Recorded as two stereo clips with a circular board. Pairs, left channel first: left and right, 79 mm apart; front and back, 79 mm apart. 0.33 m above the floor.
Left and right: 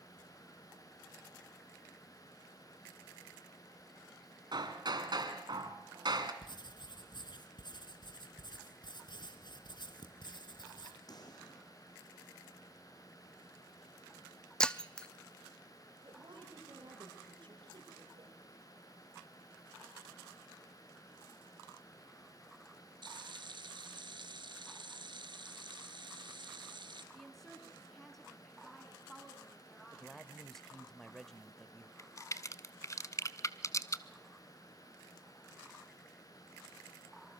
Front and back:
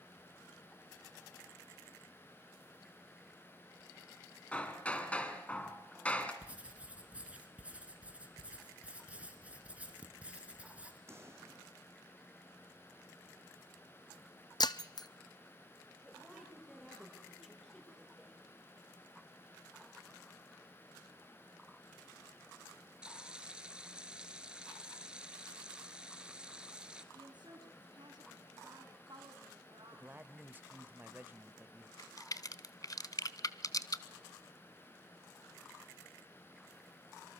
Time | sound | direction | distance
4.5 | hammering | 70° right | 2 m
6.4 | writing | 110° left | 2.5 m
11.1 | a pop | 125° left | 3 m
14.6 | breaking glass | 10° left | 0.6 m
16.0 | a woman speaking | 85° right | 9 m
23.0 | frying | 100° right | 1.3 m
27.1 | a woman speaking | 175° left | 4 m
29.9 | a man speaking | 170° left | 1.0 m
32.0 | a crack | 40° left | 0.7 m